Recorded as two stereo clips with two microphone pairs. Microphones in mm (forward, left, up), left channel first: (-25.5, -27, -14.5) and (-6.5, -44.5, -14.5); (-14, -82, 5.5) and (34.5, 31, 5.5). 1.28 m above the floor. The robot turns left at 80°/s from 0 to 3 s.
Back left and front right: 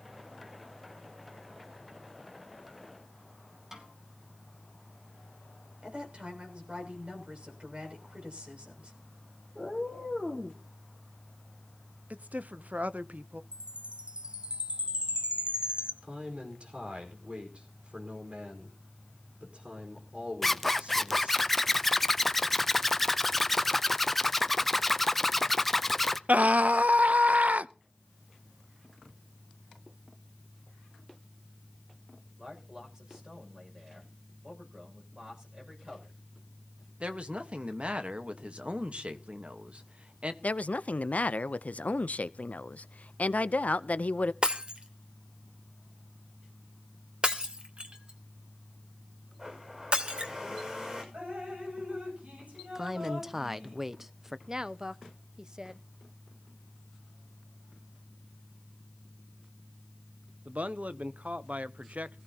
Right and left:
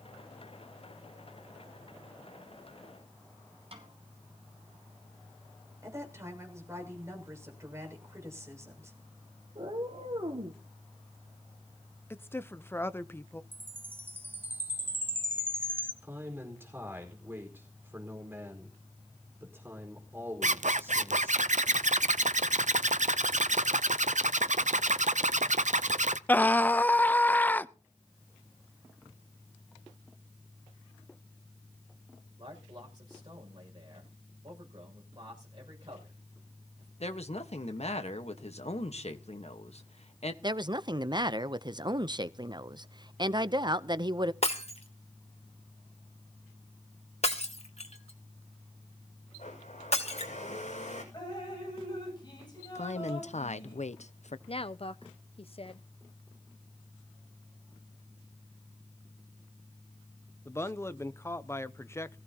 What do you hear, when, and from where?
3.7 s a snare drum: 30° left, 6 m
5.8 s a woman speaking: straight ahead, 6.5 m
9.6 s a cat meowing: 30° left, 3.5 m
12.1 s a woman speaking: 45° right, 0.7 m
13.5 s a chime: 5° right, 1.2 m
16.0 s a man speaking: 5° right, 4.5 m
20.4 s a zipper: 55° left, 0.5 m
26.3 s a scream: 40° right, 0.6 m
32.4 s a man speaking: 15° left, 6 m
37.0 s a woman speaking: 80° right, 1.3 m
40.4 s a woman speaking: 120° left, 0.6 m
44.4 s breaking glass: 90° right, 1.9 m
49.4 s a blender: 105° right, 5.5 m
51.1 s dripping: 60° right, 8 m
52.8 s a man speaking: 115° right, 0.6 m
54.5 s a woman speaking: 100° right, 0.6 m
60.5 s a man speaking: 45° right, 0.7 m